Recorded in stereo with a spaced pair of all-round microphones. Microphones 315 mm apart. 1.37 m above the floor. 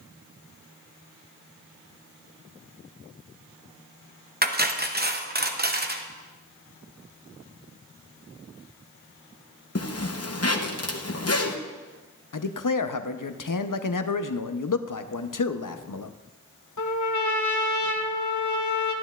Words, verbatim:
I declare, Hubbard, you're tanned like an aboriginal, and you look like one too, laughed Malone.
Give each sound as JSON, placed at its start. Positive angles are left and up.
{"t": 4.4, "sound": "cutlery clinking", "side_deg": -30, "distance_m": 0.7}
{"t": 9.8, "sound": "a zipper", "side_deg": 50, "distance_m": 0.8}
{"t": 12.3, "sound": "a man speaking", "side_deg": 75, "distance_m": 0.6}
{"t": 16.8, "sound": "a trumpet", "side_deg": 65, "distance_m": 0.7}